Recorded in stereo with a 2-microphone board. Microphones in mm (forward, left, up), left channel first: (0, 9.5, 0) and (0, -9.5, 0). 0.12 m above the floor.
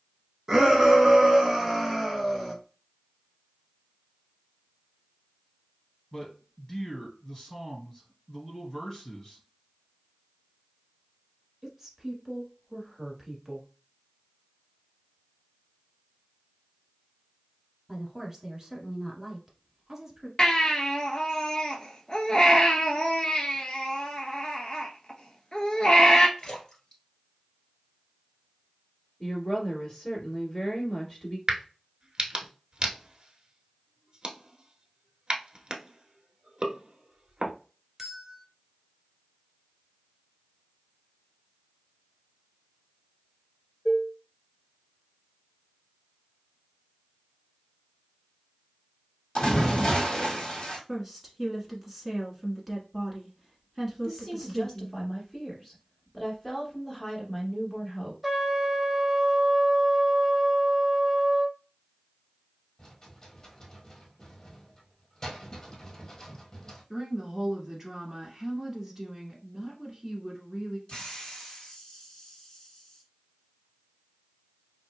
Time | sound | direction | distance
0.5 | a shout | 30° right (ahead or behind) | 1.8 m
6.1 | a man speaking | 30° left (ahead or behind) | 2 m
11.6 | a woman speaking | 10° right (ahead or behind) | 1.3 m
17.9 | a woman speaking | 20° right (ahead or behind) | 1.2 m
20.4 | a baby crying | 40° left (ahead or behind) | 0.9 m
26.4 | a splash | 45° left (ahead or behind) | 1.8 m
29.2 | a woman speaking | 40° left (ahead or behind) | 2.0 m
31.5 | a crack | 45° right (ahead or behind) | 0.9 m
38.0 | a bell | 15° right (ahead or behind) | 0.7 m
43.9 | dishes clattering | 5° right (ahead or behind) | 1.4 m
49.4 | a splash | 60° left (ahead or behind) | 1.6 m
50.9 | a woman speaking | 10° left (ahead or behind) | 1.1 m
54.0 | a woman speaking | 20° left (ahead or behind) | 1.4 m
58.2 | a trumpet | centre (ahead or behind) | 1.4 m
62.8 | a rattle | 35° left (ahead or behind) | 1.1 m
66.9 | a woman speaking | 5° right (ahead or behind) | 1.2 m
70.9 | a hiss | 50° left (ahead or behind) | 2 m